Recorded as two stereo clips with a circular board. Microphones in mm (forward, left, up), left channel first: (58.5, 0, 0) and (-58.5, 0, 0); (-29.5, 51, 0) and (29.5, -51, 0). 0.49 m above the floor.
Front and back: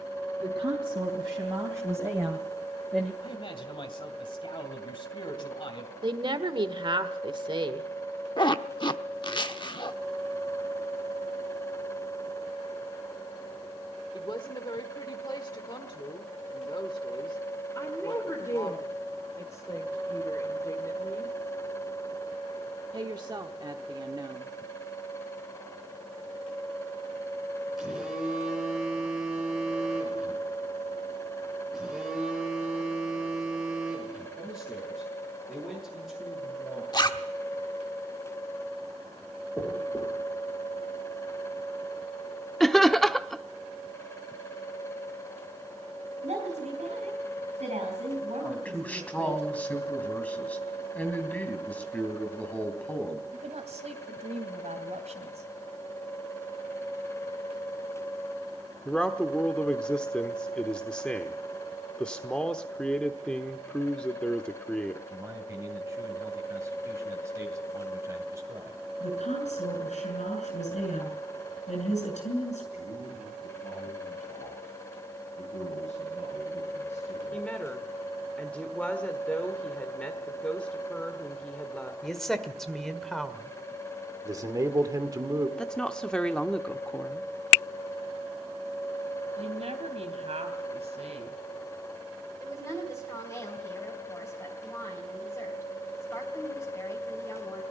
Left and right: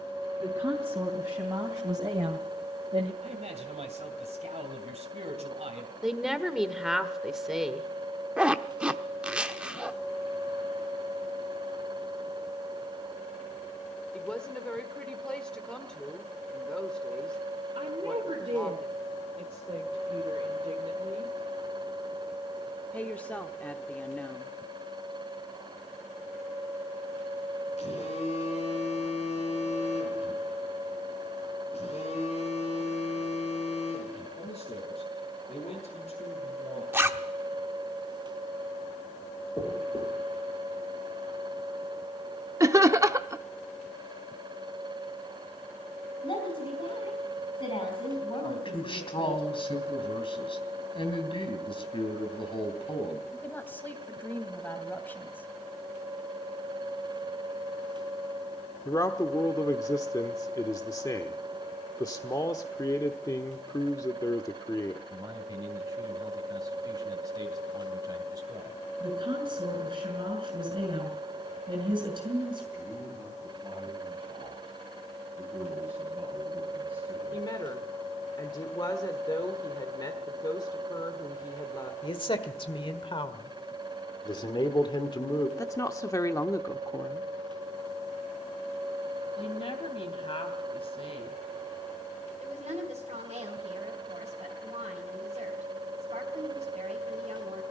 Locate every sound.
0.4 s a woman speaking: 130° right, 4 m; by 3.1 s 85° right, 1.5 m
3.2 s a man speaking: 40° right, 2.5 m
6.0 s a woman speaking: 145° right, 1.4 m
8.4 s a zipper: 15° left, 0.7 m
14.1 s a woman speaking: 40° left, 1.3 m
17.8 s a woman speaking: 55° right, 2 m
22.9 s a woman speaking: 175° right, 0.9 m
27.8 s a phone buzzing: 95° left, 8 m
34.4 s a man speaking: 90° left, 8.5 m
36.9 s a zipper: 5° right, 1.0 m
39.6 s a dropped coin: 75° left, 7.5 m
42.6 s laughter: 85° right, 0.7 m
46.2 s a woman speaking: 160° left, 5 m
48.4 s a man speaking: 80° left, 3 m
53.3 s a woman speaking: 165° right, 2.5 m
58.9 s a man speaking: 80° left, 1.0 m
65.1 s a man speaking: 115° right, 2.5 m
69.0 s a woman speaking: 10° right, 6.5 m
72.7 s a man speaking: 10° left, 8.5 m
77.3 s a woman speaking: 75° left, 1.5 m
82.0 s a man speaking: 85° left, 1.6 m
84.2 s a man speaking: 140° left, 1.8 m
85.6 s a woman speaking: 80° left, 0.8 m
89.4 s a woman speaking: 155° left, 3 m
92.4 s a woman speaking: 60° right, 3 m